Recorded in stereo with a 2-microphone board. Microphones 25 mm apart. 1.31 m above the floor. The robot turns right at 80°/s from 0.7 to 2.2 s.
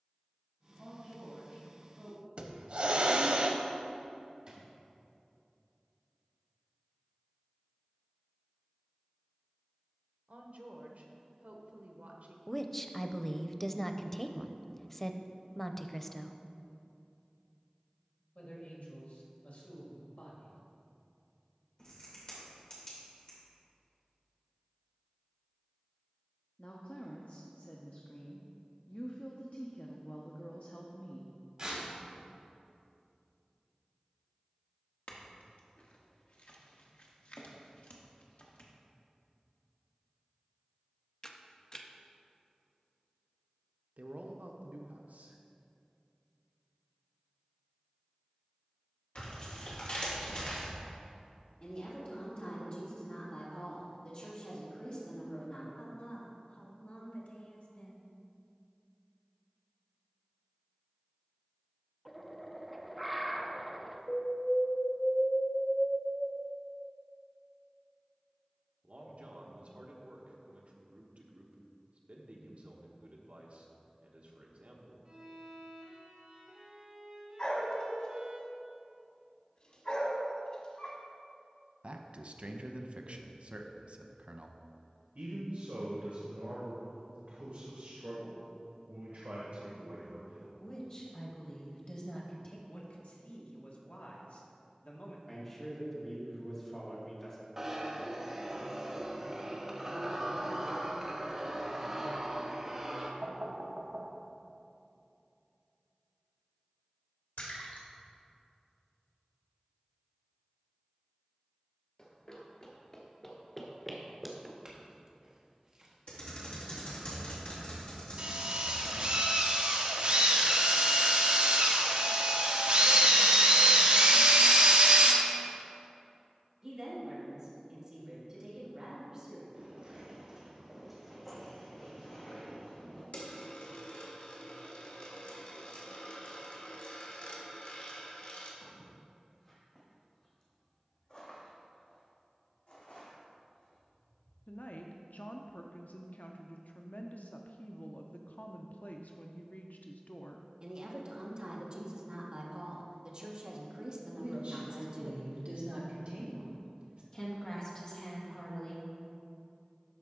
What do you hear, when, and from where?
0.8 s a woman speaking: 165° right, 1.9 m; by 2.2 s 50° right, 1.9 m
2.4 s a hiss: 45° right (ahead or behind), 0.7 m
4.5 s a drawer: 35° right (ahead or behind), 1.6 m
10.3 s a woman speaking: 70° right (ahead or behind), 1.1 m
12.5 s a woman speaking: 15° left (ahead or behind), 0.5 m
18.4 s a man speaking: 85° left, 2 m
21.8 s a crack: 30° left (ahead or behind), 3 m
26.6 s a woman speaking: 65° left (ahead or behind), 0.7 m
31.6 s tearing paper: 30° right (ahead or behind), 3 m
35.1 s a clink: 60° left (ahead or behind), 1.1 m
41.2 s a camera shutter: 25° left (ahead or behind), 0.6 m
44.0 s a man speaking: 80° right, 0.6 m
49.1 s tearing paper: 45° left (ahead or behind), 2.5 m
51.6 s a woman speaking: 50° left (ahead or behind), 2 m
55.8 s a woman speaking: 80° left, 1.7 m
62.0 s a bird: centre (ahead or behind), 0.6 m
64.1 s an alarm: 70° left (ahead or behind), 1.1 m
68.8 s a man speaking: 60° right (ahead or behind), 1.4 m
75.0 s a violin: 35° right (ahead or behind), 2.5 m
77.4 s a dog barking: 40° left (ahead or behind), 1.1 m
81.8 s a man speaking: 50° right (ahead or behind), 0.7 m
85.2 s a man speaking: 70° right (ahead or behind), 1.5 m
90.6 s a woman speaking: 50° left (ahead or behind), 0.9 m
92.7 s a man speaking: 70° left (ahead or behind), 1.4 m
95.3 s a man speaking: 15° left (ahead or behind), 2.5 m
97.6 s a zipper: 20° right (ahead or behind), 0.8 m
103.2 s knocking: 50° right (ahead or behind), 0.9 m
107.4 s a splash: 75° left (ahead or behind), 1.8 m
112.0 s running footsteps: 35° left (ahead or behind), 1.8 m; by 114.5 s 10° right (ahead or behind), 1.2 m
114.7 s a clink: 25° right (ahead or behind), 1.5 m
116.1 s typing on a keyboard: 50° left (ahead or behind), 2.5 m
118.2 s a drill: 45° right (ahead or behind), 1.0 m
126.6 s a woman speaking: 25° right (ahead or behind), 3 m
129.5 s footsteps: 45° right (ahead or behind), 2.5 m; by 133.0 s 25° left (ahead or behind), 4 m
133.1 s a dropped coin: 55° left (ahead or behind), 1.4 m
138.6 s footsteps: 5° left (ahead or behind), 3 m; by 144.4 s 65° left (ahead or behind), 3 m
144.5 s a woman speaking: 85° left, 0.5 m
150.6 s a woman speaking: 35° right (ahead or behind), 1.1 m
154.1 s a woman speaking: 55° right (ahead or behind), 2.5 m
157.1 s a woman speaking: 30° left (ahead or behind), 2 m